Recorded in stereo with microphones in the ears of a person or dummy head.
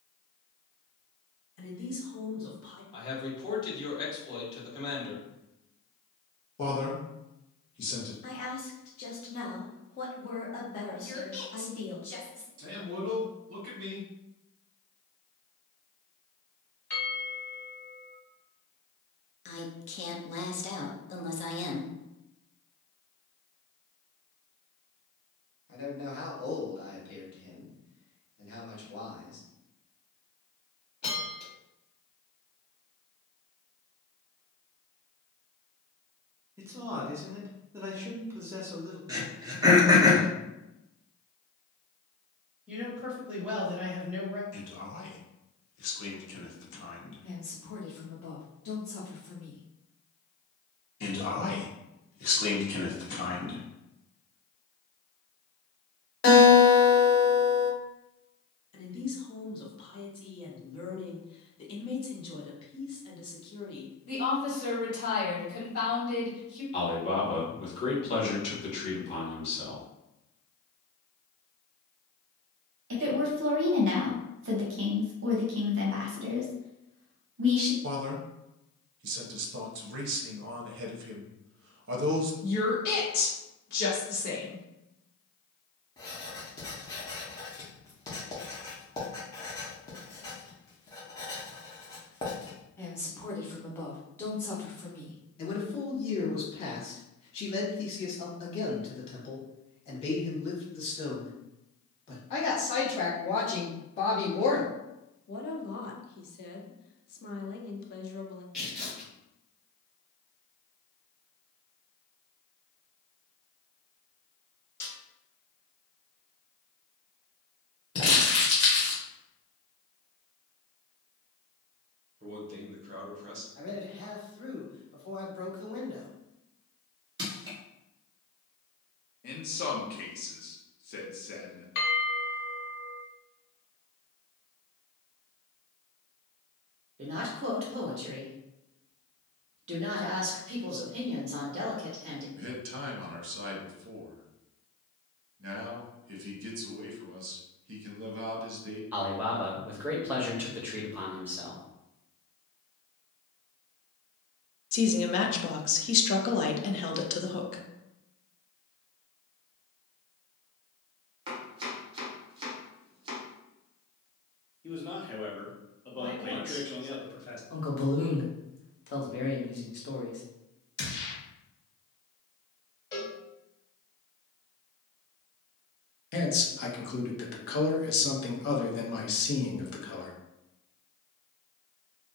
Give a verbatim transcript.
I have reported your exploit to the commander. I asked just now what were a Barrister ideal. I can't last out unless I am. I don't know how old I appeared to him, and how much wise. It's odd, isn't it, that I shouldn't possess a little. You know perfectly well that I have no right. And I, exclaimed Kenneth the Kind. I am supported from above. Don't suffer for me. And I, exclaimed Kenneth the Kind. The officer retired, confounded. Hu- Ali Baba, with great pleasure, took the treat upon himself. If it were Florina now, said the kings, or the king's ambassadors, we should. He sent his thoughts racing on ahead of him. Are those. You're it! Just the same. I am supported from above. Don't suffer for me. And when a full year was past, she led Theseus up again to the temple, and bade him lift the stone. But I got sidetracked watching Bobby Warner. What a lot, he said, smiling in pleasurable. For one thing, the crowd are pressing. I read it half through before I broke the window. In some cases, said Sen. Do not quote poetry. Do not ask people's opinions on delicate and. We had time on our side before. Now, if he gets away from us, he can live out his day. Ali Baba, with great pleasure, took the treat upon himself. Seizing a matchbox, he struck a light and held it to the hook. He was not, however, above Matrix on the other professor. Uncle Balloon tells very amusing stories. Hence, I concluded that the color is something other than my seeing of the color.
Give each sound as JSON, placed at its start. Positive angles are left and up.
{"t": 1.6, "sound": "a woman speaking", "side_deg": 65, "distance_m": 1.4}
{"t": 2.9, "sound": "a man speaking", "side_deg": 30, "distance_m": 1.0}
{"t": 6.6, "sound": "a man speaking", "side_deg": 35, "distance_m": 0.5}
{"t": 8.2, "sound": "a woman speaking", "side_deg": 40, "distance_m": 0.6}
{"t": 11.0, "sound": "a woman speaking", "side_deg": 15, "distance_m": 1.3}
{"t": 12.6, "sound": "a man speaking", "side_deg": -55, "distance_m": 0.9}
{"t": 16.9, "sound": "a bell", "side_deg": 15, "distance_m": 1.4}
{"t": 19.4, "sound": "a woman speaking", "side_deg": 45, "distance_m": 0.7}
{"t": 25.7, "sound": "a man speaking", "side_deg": 75, "distance_m": 1.1}
{"t": 31.0, "sound": "a bell", "side_deg": 40, "distance_m": 1.3}
{"t": 36.6, "sound": "a man speaking", "side_deg": -10, "distance_m": 0.5}
{"t": 39.1, "sound": "throat clearing", "side_deg": -15, "distance_m": 0.7}
{"t": 42.7, "sound": "a man speaking", "side_deg": 0, "distance_m": 1.0}
{"t": 44.5, "sound": "a man speaking", "side_deg": 80, "distance_m": 0.9}
{"t": 47.2, "sound": "a woman speaking", "side_deg": 50, "distance_m": 0.7}
{"t": 51.0, "sound": "a man speaking", "side_deg": 40, "distance_m": 0.9}
{"t": 56.2, "sound": "a guitar", "side_deg": 55, "distance_m": 1.3}
{"t": 58.7, "sound": "a woman speaking", "side_deg": 35, "distance_m": 0.9}
{"t": 64.0, "sound": "a woman speaking", "side_deg": 65, "distance_m": 1.3}
{"t": 66.7, "sound": "a man speaking", "side_deg": 35, "distance_m": 1.3}
{"t": 72.9, "sound": "a woman speaking", "side_deg": -65, "distance_m": 0.7}
{"t": 77.8, "sound": "a man speaking", "side_deg": -65, "distance_m": 0.6}
{"t": 82.4, "sound": "a woman speaking", "side_deg": 50, "distance_m": 0.8}
{"t": 86.0, "sound": "writing", "side_deg": 10, "distance_m": 0.6}
{"t": 92.8, "sound": "a woman speaking", "side_deg": 5, "distance_m": 0.7}
{"t": 95.4, "sound": "a man speaking", "side_deg": 35, "distance_m": 1.3}
{"t": 102.3, "sound": "a woman speaking", "side_deg": 25, "distance_m": 0.6}
{"t": 105.3, "sound": "a woman speaking", "side_deg": 60, "distance_m": 0.7}
{"t": 108.5, "sound": "tearing paper", "side_deg": 5, "distance_m": 1.2}
{"t": 114.8, "sound": "a snare drum", "side_deg": 20, "distance_m": 1.1}
{"t": 118.0, "sound": "crumpling", "side_deg": 20, "distance_m": 0.8}
{"t": 122.2, "sound": "a man speaking", "side_deg": -40, "distance_m": 1.0}
{"t": 123.5, "sound": "a man speaking", "side_deg": 55, "distance_m": 1.1}
{"t": 127.2, "sound": "crushing", "side_deg": -20, "distance_m": 1.0}
{"t": 129.2, "sound": "a man speaking", "side_deg": 40, "distance_m": 0.6}
{"t": 131.8, "sound": "a bell", "side_deg": 65, "distance_m": 0.8}
{"t": 137.0, "sound": "a woman speaking", "side_deg": -40, "distance_m": 0.6}
{"t": 142.4, "sound": "a man speaking", "side_deg": -65, "distance_m": 0.7}
{"t": 148.9, "sound": "a man speaking", "side_deg": -15, "distance_m": 0.6}
{"t": 154.7, "sound": "a woman speaking", "side_deg": 45, "distance_m": 0.5}
{"t": 161.3, "sound": "chopping", "side_deg": -25, "distance_m": 0.9}
{"t": 164.6, "sound": "a man speaking", "side_deg": 5, "distance_m": 0.6}
{"t": 166.0, "sound": "a man speaking", "side_deg": 30, "distance_m": 1.3}
{"t": 167.5, "sound": "a man speaking", "side_deg": 50, "distance_m": 0.7}
{"t": 170.8, "sound": "a gunshot", "side_deg": 30, "distance_m": 1.4}
{"t": 172.9, "sound": "a cowbell", "side_deg": 25, "distance_m": 1.5}
{"t": 176.1, "sound": "a man speaking", "side_deg": 60, "distance_m": 0.7}